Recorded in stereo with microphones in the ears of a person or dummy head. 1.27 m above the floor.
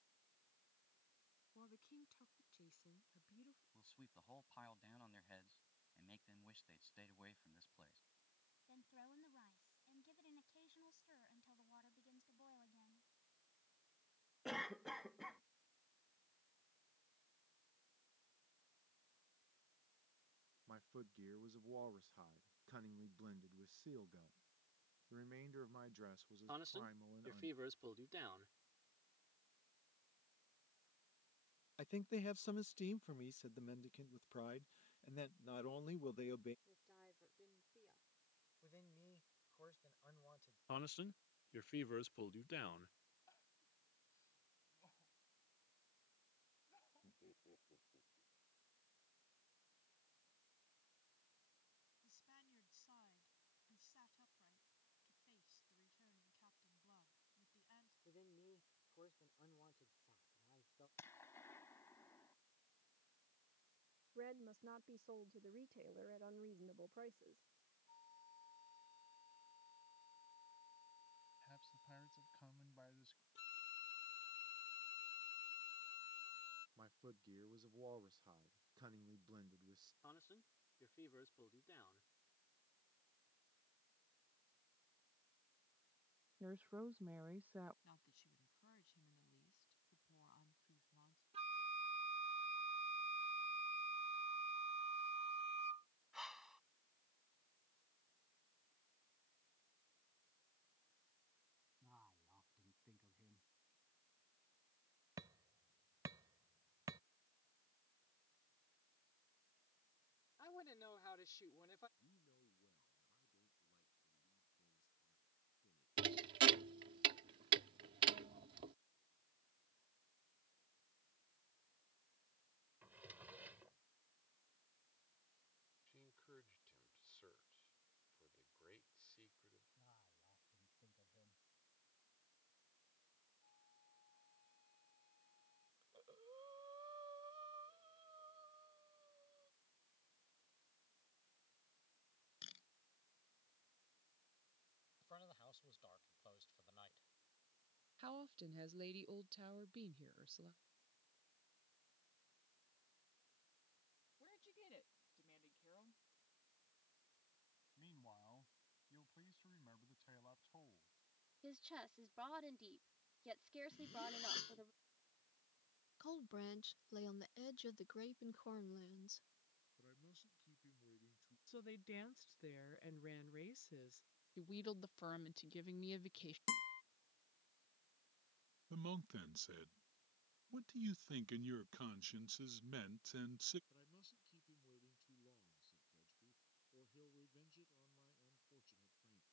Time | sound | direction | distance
1.6 | a woman speaking | 55° left (ahead or behind) | ?
3.7 | a man speaking | 5° left (ahead or behind) | ?
8.7 | a woman speaking | 70° left (ahead or behind) | ?
14.4 | a cough | 5° right (ahead or behind) | ?
20.7 | a man speaking | 75° right (ahead or behind) | ?
26.5 | a man speaking | 20° right (ahead or behind) | ?
31.8 | a man speaking | 40° left (ahead or behind) | ?
36.6 | a woman speaking | centre (ahead or behind) | ?
38.6 | a man speaking | 15° left (ahead or behind) | ?
40.7 | a man speaking | 55° left (ahead or behind) | ?
43.3 | crying | 15° left (ahead or behind) | ?
47.0 | laughter | 40° left (ahead or behind) | ?
52.0 | a woman speaking | 80° left | ?
58.0 | a man speaking | 40° left (ahead or behind) | ?
61.0 | a gunshot | 15° left (ahead or behind) | ?
64.2 | a woman speaking | 50° right (ahead or behind) | ?
67.9 | a flute | 40° left (ahead or behind) | ?
71.4 | a man speaking | 5° left (ahead or behind) | ?
73.3 | a flute | 75° left (ahead or behind) | ?
76.8 | a man speaking | 25° right (ahead or behind) | ?
80.0 | a man speaking | 15° left (ahead or behind) | ?
86.4 | a woman speaking | 10° right (ahead or behind) | ?
87.8 | a woman speaking | 70° left (ahead or behind) | ?
91.3 | a flute | 35° right (ahead or behind) | ?
96.1 | breathing | 5° right (ahead or behind) | ?
101.8 | a man speaking | 5° right (ahead or behind) | ?
105.2 | hammering | 20° right (ahead or behind) | ?
110.4 | a woman speaking | 25° left (ahead or behind) | ?
112.0 | a man speaking | 65° left (ahead or behind) | ?
116.0 | a thud | 30° right (ahead or behind) | ?
122.8 | a drawer | 10° right (ahead or behind) | ?
125.9 | a man speaking | 5° left (ahead or behind) | ?
129.8 | a man speaking | 45° left (ahead or behind) | ?
133.4 | a flute | 60° left (ahead or behind) | ?
135.8 | breathing | 30° right (ahead or behind) | ?
142.4 | a camera shutter | 35° left (ahead or behind) | ?
145.0 | a man speaking | 30° left (ahead or behind) | ?
148.0 | a woman speaking | 30° right (ahead or behind) | ?
154.2 | a woman speaking | 35° left (ahead or behind) | ?
157.8 | a man speaking | 30° left (ahead or behind) | ?
161.4 | a woman speaking | 5° right (ahead or behind) | ?
163.7 | a zipper | 35° left (ahead or behind) | ?
166.0 | a woman speaking | 70° left (ahead or behind) | ?
169.8 | a man speaking | 75° left (ahead or behind) | ?
171.5 | a woman speaking | 65° left (ahead or behind) | ?
174.4 | a woman speaking | 30° left (ahead or behind) | ?
176.5 | a guitar | 75° left (ahead or behind) | ?
178.7 | a man speaking | 75° right (ahead or behind) | ?
183.7 | a man speaking | 30° left (ahead or behind) | ?